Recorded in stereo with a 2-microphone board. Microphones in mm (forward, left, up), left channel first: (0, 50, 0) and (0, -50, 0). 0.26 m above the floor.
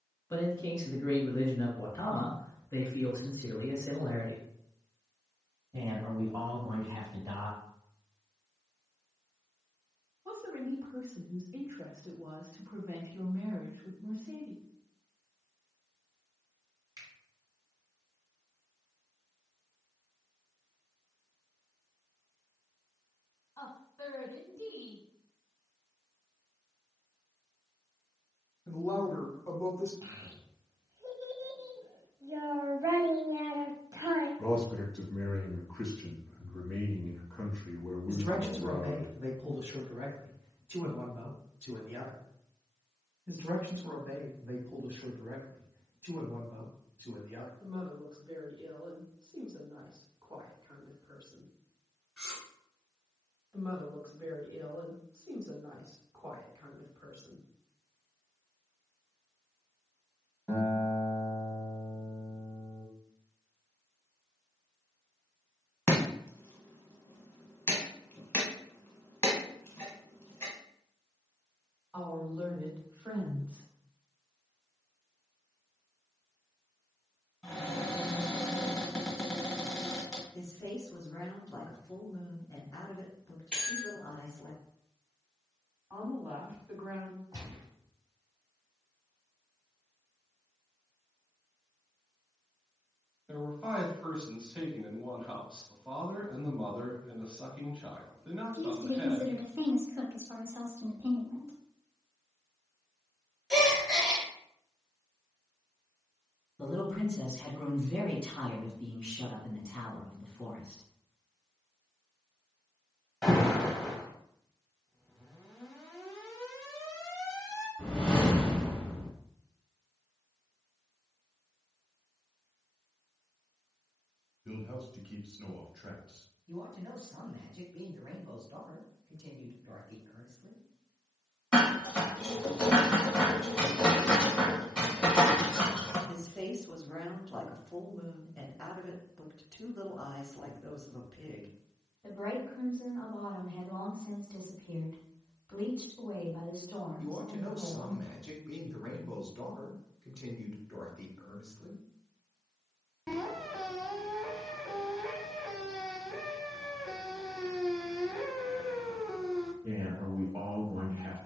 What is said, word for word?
But in the case of the great religion of Gautama, they feel sincerely a similarity. And are we all going to have to die? Was there any person whose interest it was to prevent your marriage with Mercedes? A third indeed. And louder above this. You're running out of time. Prospect of marrying a Christian and remaining in a country where we. His directions were obeyed. They pulled ashore directly. Two in one boat, two in the other. His directions were obeyed. They pulled ashore directly. Two in one boat, two in the other. The mother looks very ill and seems a nice, quiet kind of person. The mother looks very ill and seems a nice, quiet kind of person. Our learned friends. His face was round like a full moon, and out of it looked two little eyes like. On the left, the ground. There were five persons taken in one house, the father and the mother and a sucking child. They knocked off the head. He used to be considered a famous cook as far as Helston opinion went. The little princess had grown very tired of being shut up in the tower of the forest. Build house to keep snow off tracks. You ought to know some magic, being the Rainbow's daughter, continued Dorothy earnestly. His face was round like a full moon, and out of it looked two little eyes like those of a pig. The bright crimson of autumn had long since disappeared, bleached away by the storms. You ought to know some magic, being the Rainbow's daughter, continued Dorothy earnestly. And are we all going to have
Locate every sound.
0.3 s a man speaking: 25° left (ahead or behind), 1.3 m
5.7 s a man speaking: 35° right (ahead or behind), 1.9 m
10.2 s a woman speaking: 25° right (ahead or behind), 1.2 m
17.0 s a finger snap: 40° right (ahead or behind), 1.7 m
23.6 s a woman speaking: 30° left (ahead or behind), 1.3 m
28.7 s a woman speaking: 30° left (ahead or behind), 1.0 m
30.0 s a child speaking: 35° right (ahead or behind), 0.6 m
34.4 s a man speaking: 5° left (ahead or behind), 1.3 m
38.1 s a man speaking: 25° right (ahead or behind), 1.2 m
43.3 s a man speaking: 20° right (ahead or behind), 1.4 m
47.6 s a woman speaking: 45° right (ahead or behind), 1.3 m
52.2 s cutlery clinking: centre (ahead or behind), 1.7 m
53.5 s a woman speaking: 35° right (ahead or behind), 1.5 m
60.5 s a guitar: 10° left (ahead or behind), 1.4 m
65.9 s chopping: 20° left (ahead or behind), 1.1 m
71.9 s a woman speaking: 15° right (ahead or behind), 1.6 m
77.4 s a cupboard door: centre (ahead or behind), 1.5 m
80.3 s a woman speaking: 25° left (ahead or behind), 1.4 m
83.5 s a bell: 5° right (ahead or behind), 1.9 m
85.9 s a woman speaking: 20° right (ahead or behind), 1.3 m
87.3 s a gunshot: 35° right (ahead or behind), 1.9 m
93.3 s a man speaking: 10° right (ahead or behind), 1.2 m
98.5 s a woman speaking: 25° right (ahead or behind), 1.0 m
103.5 s a gasp: centre (ahead or behind), 1.3 m
106.6 s a man speaking: 5° left (ahead or behind), 1.8 m
113.2 s an alarm: 5° left (ahead or behind), 1.3 m
117.8 s a whoosh: 10° left (ahead or behind), 1.1 m
124.5 s a man speaking: 10° right (ahead or behind), 1.0 m
126.5 s a man speaking: 35° right (ahead or behind), 1.6 m
131.5 s dishes clattering: 5° left (ahead or behind), 1.6 m
136.1 s a woman speaking: 5° left (ahead or behind), 1.1 m
142.0 s a woman speaking: 20° left (ahead or behind), 1.1 m
147.0 s a man speaking: 5° right (ahead or behind), 1.1 m
153.1 s a squeak: centre (ahead or behind), 0.6 m
159.6 s a man speaking: 30° right (ahead or behind), 1.0 m